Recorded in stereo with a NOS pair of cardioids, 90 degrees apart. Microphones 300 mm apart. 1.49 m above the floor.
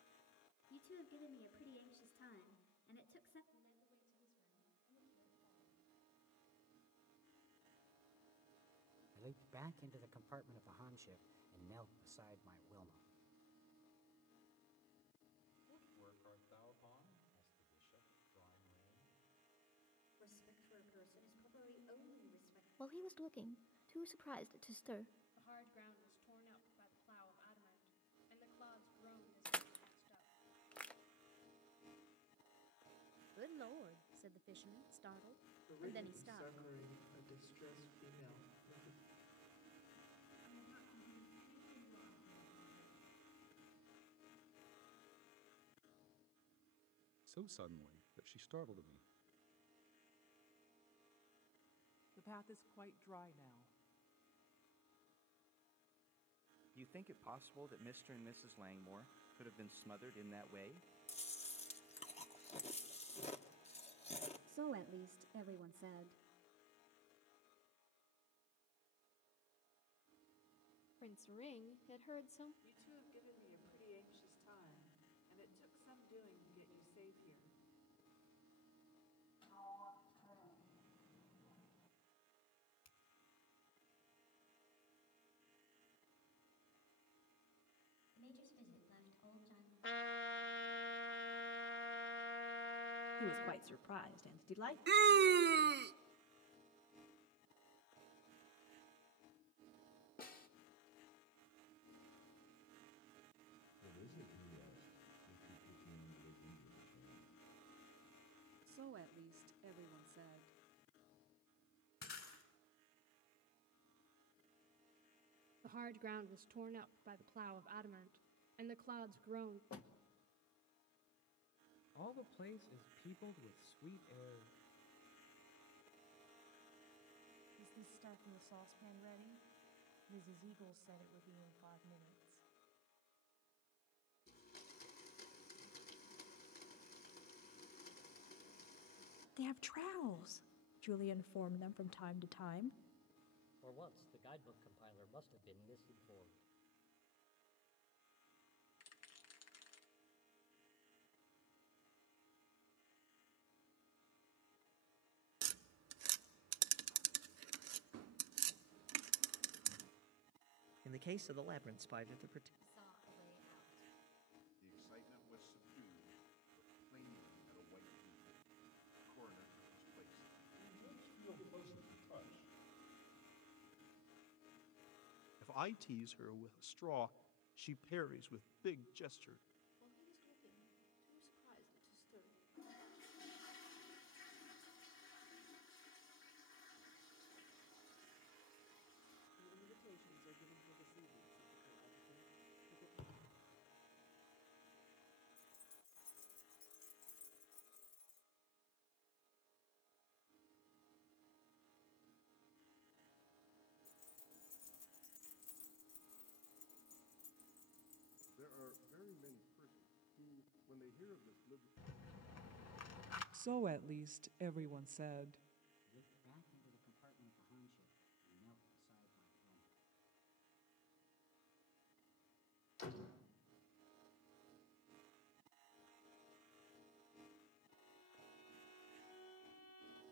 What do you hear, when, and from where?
0.7 s a woman speaking: 40° left, 4 m
3.5 s a woman speaking: 70° left, 8.5 m
9.2 s a man speaking: 10° right, 1.4 m
15.7 s a man speaking: 65° left, 5 m
20.2 s a woman speaking: 60° left, 7.5 m
22.8 s a woman speaking: 5° left, 0.7 m
25.4 s a woman speaking: 40° left, 3.5 m
29.4 s crushing: 5° left, 0.6 m
33.4 s a woman speaking: 40° right, 0.5 m
35.7 s a woman speaking: 60° left, 6 m
40.4 s a woman speaking: 50° left, 9.5 m
47.3 s a man speaking: 45° right, 0.6 m
52.2 s a woman speaking: 10° left, 1.0 m
56.8 s a man speaking: 5° right, 0.7 m
61.1 s chewing: 20° left, 1.5 m
64.5 s a woman speaking: 45° right, 1.0 m
71.0 s a woman speaking: 20° left, 0.7 m
72.6 s a woman speaking: 55° left, 4.5 m
79.4 s a sliding door: 15° left, 2.0 m
82.8 s a finger snap: 60° left, 4 m
88.1 s a woman speaking: 50° left, 9 m
89.8 s a trumpet: 40° left, 2 m
93.2 s a woman speaking: 55° left, 2 m
94.9 s a scream: 35° right, 1.0 m
100.2 s a snare drum: 30° left, 2 m
103.8 s a man speaking: 40° left, 5.5 m
108.7 s a woman speaking: 45° right, 1.1 m
112.0 s breaking glass: 45° left, 5.5 m
115.6 s a woman speaking: 30° right, 0.8 m
119.7 s a door slam: 50° left, 1.7 m
122.0 s a man speaking: 40° left, 0.9 m
127.6 s a woman speaking: 70° right, 1.6 m
134.3 s a blender: 30° left, 3 m
139.4 s a woman speaking: 65° left, 0.7 m
143.6 s a man speaking: 20° left, 1.9 m
148.8 s a rattle: 55° left, 1.6 m
155.4 s tapping: 55° right, 0.7 m
160.8 s a man speaking: 35° right, 0.7 m
162.6 s a woman speaking: 65° left, 4 m
164.6 s a man speaking: 60° left, 3.5 m
170.6 s a man speaking: 65° left, 6.5 m
175.4 s a man speaking: 70° left, 0.5 m
179.8 s a woman speaking: 45° left, 3.5 m
182.5 s a toilet flushing: 40° left, 2.5 m
189.4 s a woman speaking: 40° left, 2.5 m
193.0 s a thud: 45° left, 8 m
195.4 s keys jangling: 60° left, 2.5 m
203.8 s keys jangling: 60° left, 2 m
208.4 s a man speaking: 50° left, 1.7 m
211.8 s a rattle: 60° left, 1.8 m
213.3 s a woman speaking: 25° right, 0.7 m
215.9 s a man speaking: 65° left, 2.5 m
222.8 s a door slam: 55° left, 5 m
227.7 s a violin: 65° left, 5 m